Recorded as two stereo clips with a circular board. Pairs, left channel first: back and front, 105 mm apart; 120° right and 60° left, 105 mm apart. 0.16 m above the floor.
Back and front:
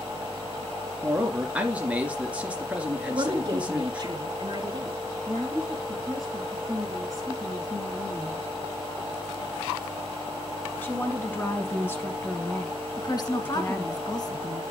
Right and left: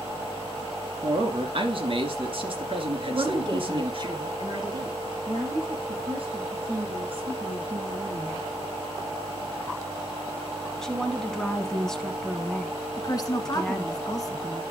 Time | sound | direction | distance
1.0 | a man speaking | 75° left | 2.5 m
3.1 | a woman speaking | 35° left | 2 m
5.2 | a woman speaking | 90° left | 9 m
10.8 | a woman speaking | 165° left | 1.3 m
13.0 | a woman speaking | 155° right | 1.6 m